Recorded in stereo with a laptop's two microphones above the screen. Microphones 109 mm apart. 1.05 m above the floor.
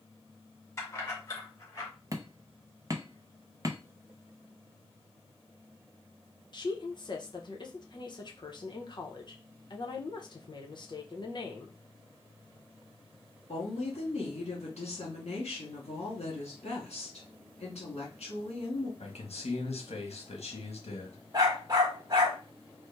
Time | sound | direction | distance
0.8 | keys jangling | 30° left (ahead or behind) | 1.9 m
2.1 | hammering | 30° right (ahead or behind) | 0.5 m
6.5 | a woman speaking | 45° left (ahead or behind) | 0.9 m
13.5 | a woman speaking | 75° left (ahead or behind) | 2.0 m
19.0 | a man speaking | 80° left | 1.3 m
21.3 | a dog barking | 35° right (ahead or behind) | 1.2 m